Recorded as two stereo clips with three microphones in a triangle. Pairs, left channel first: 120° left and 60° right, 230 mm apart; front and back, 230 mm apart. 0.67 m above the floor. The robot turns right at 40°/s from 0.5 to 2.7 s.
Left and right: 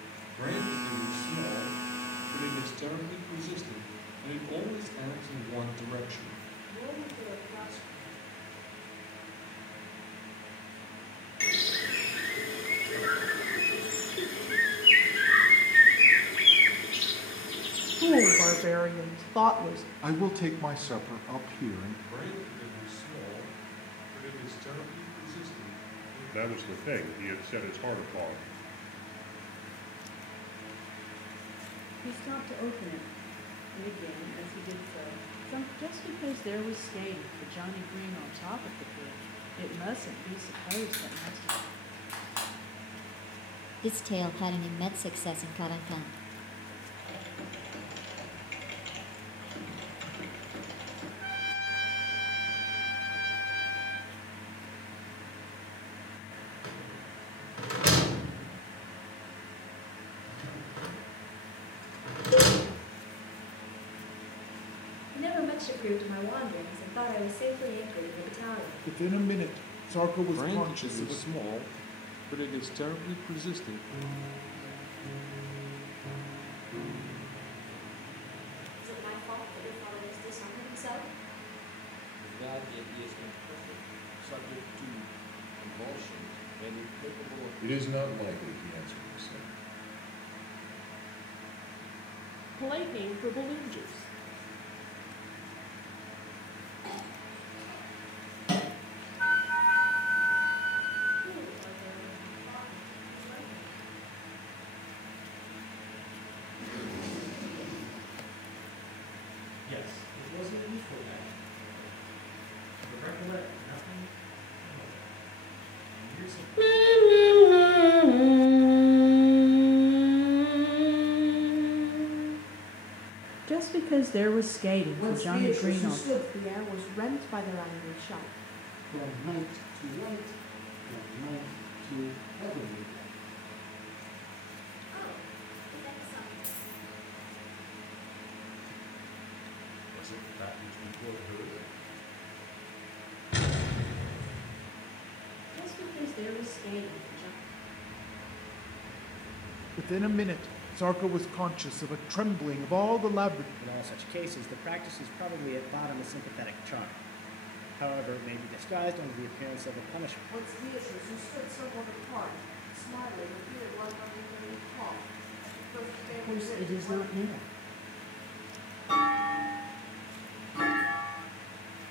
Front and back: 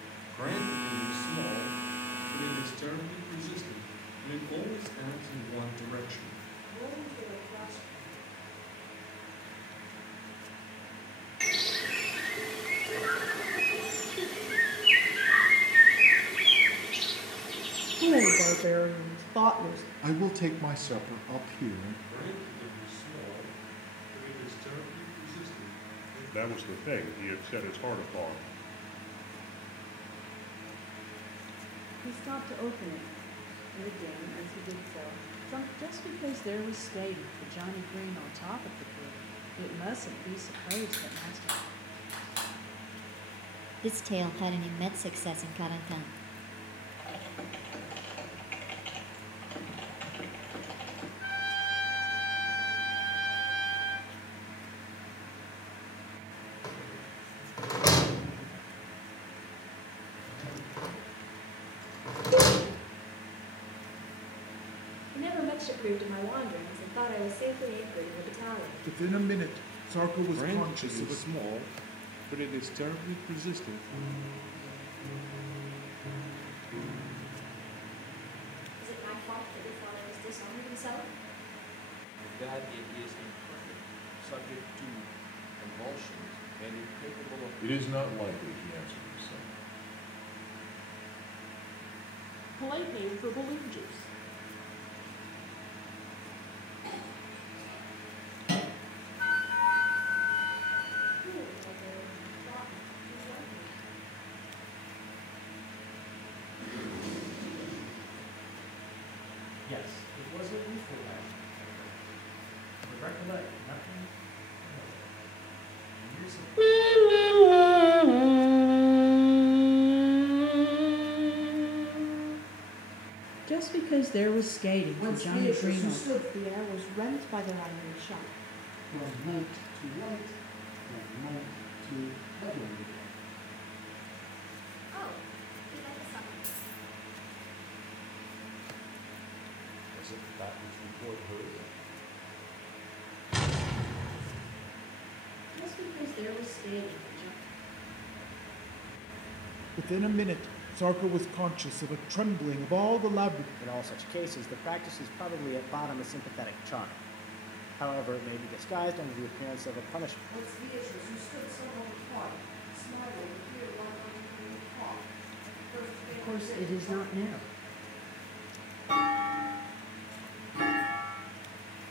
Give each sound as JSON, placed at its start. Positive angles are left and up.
{"t": 0.3, "sound": "a man speaking", "azimuth_deg": -90, "distance_m": 1.5}
{"t": 6.7, "sound": "a woman speaking", "azimuth_deg": -120, "distance_m": 2.5}
{"t": 11.4, "sound": "a bird", "azimuth_deg": 90, "distance_m": 0.6}
{"t": 18.0, "sound": "a woman speaking", "azimuth_deg": -145, "distance_m": 1.0}
{"t": 20.0, "sound": "a man speaking", "azimuth_deg": -140, "distance_m": 0.8}
{"t": 22.1, "sound": "a man speaking", "azimuth_deg": -150, "distance_m": 3.0}
{"t": 26.3, "sound": "a man speaking", "azimuth_deg": -40, "distance_m": 0.8}
{"t": 32.0, "sound": "a woman speaking", "azimuth_deg": 115, "distance_m": 1.1}
{"t": 35.8, "sound": "a woman speaking", "azimuth_deg": -130, "distance_m": 1.0}
{"t": 40.5, "sound": "crushing", "azimuth_deg": -140, "distance_m": 3.0}
{"t": 43.8, "sound": "a woman speaking", "azimuth_deg": 160, "distance_m": 0.5}
{"t": 47.0, "sound": "typing on a keyboard", "azimuth_deg": -80, "distance_m": 1.3}
{"t": 51.2, "sound": "a trumpet", "azimuth_deg": -175, "distance_m": 3.5}
{"t": 56.6, "sound": "a rattle", "azimuth_deg": -75, "distance_m": 1.0}
{"t": 62.3, "sound": "a cowbell", "azimuth_deg": 140, "distance_m": 0.5}
{"t": 65.1, "sound": "a woman speaking", "azimuth_deg": 145, "distance_m": 1.3}
{"t": 68.9, "sound": "a man speaking", "azimuth_deg": 170, "distance_m": 0.8}
{"t": 70.3, "sound": "a man speaking", "azimuth_deg": 175, "distance_m": 0.6}
{"t": 73.9, "sound": "a piano", "azimuth_deg": -125, "distance_m": 1.1}
{"t": 78.8, "sound": "a woman speaking", "azimuth_deg": -120, "distance_m": 2.0}
{"t": 82.2, "sound": "a man speaking", "azimuth_deg": -85, "distance_m": 1.2}
{"t": 87.6, "sound": "a man speaking", "azimuth_deg": -80, "distance_m": 1.4}
{"t": 92.6, "sound": "a woman speaking", "azimuth_deg": 60, "distance_m": 0.9}
{"t": 96.8, "sound": "a clink", "azimuth_deg": -130, "distance_m": 3.5}
{"t": 99.2, "sound": "a flute", "azimuth_deg": -155, "distance_m": 2.5}
{"t": 101.2, "sound": "a woman speaking", "azimuth_deg": -60, "distance_m": 3.0}
{"t": 106.6, "sound": "a zipper", "azimuth_deg": -155, "distance_m": 4.0}
{"t": 109.7, "sound": "a man speaking", "azimuth_deg": -75, "distance_m": 4.0}
{"t": 116.6, "sound": "singing", "azimuth_deg": 90, "distance_m": 1.0}
{"t": 123.5, "sound": "a woman speaking", "azimuth_deg": 15, "distance_m": 0.6}
{"t": 125.0, "sound": "a woman speaking", "azimuth_deg": 155, "distance_m": 2.0}
{"t": 126.3, "sound": "a woman speaking", "azimuth_deg": -165, "distance_m": 1.0}
{"t": 128.9, "sound": "a man speaking", "azimuth_deg": -130, "distance_m": 4.5}
{"t": 134.9, "sound": "a woman speaking", "azimuth_deg": -95, "distance_m": 2.0}
{"t": 136.4, "sound": "a dropped coin", "azimuth_deg": -130, "distance_m": 2.5}
{"t": 139.9, "sound": "a man speaking", "azimuth_deg": 115, "distance_m": 1.0}
{"t": 143.3, "sound": "an explosion", "azimuth_deg": 90, "distance_m": 0.8}
{"t": 145.5, "sound": "a woman speaking", "azimuth_deg": 170, "distance_m": 2.0}
{"t": 147.4, "sound": "a sliding door", "azimuth_deg": 5, "distance_m": 1.4}
{"t": 149.8, "sound": "a man speaking", "azimuth_deg": -145, "distance_m": 0.6}
{"t": 153.6, "sound": "a man speaking", "azimuth_deg": -70, "distance_m": 0.7}
{"t": 160.3, "sound": "a woman speaking", "azimuth_deg": -130, "distance_m": 5.0}
{"t": 166.1, "sound": "a man speaking", "azimuth_deg": -100, "distance_m": 0.8}
{"t": 168.9, "sound": "a clunk", "azimuth_deg": -120, "distance_m": 4.5}